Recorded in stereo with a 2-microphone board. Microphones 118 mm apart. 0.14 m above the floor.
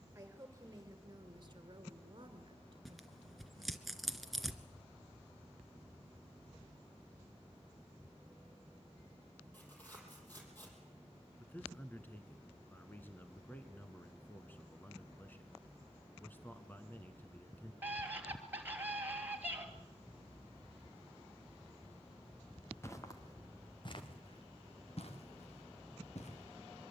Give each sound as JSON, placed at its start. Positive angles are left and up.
{"t": 0.1, "sound": "a woman speaking", "side_deg": -20, "distance_m": 3.0}
{"t": 2.9, "sound": "tearing paper", "side_deg": 0, "distance_m": 1.1}
{"t": 9.5, "sound": "tearing paper", "side_deg": 15, "distance_m": 5.5}
{"t": 11.4, "sound": "a man speaking", "side_deg": 15, "distance_m": 1.6}
{"t": 17.8, "sound": "a scream", "side_deg": -15, "distance_m": 3.0}
{"t": 22.8, "sound": "footsteps", "side_deg": 25, "distance_m": 2.5}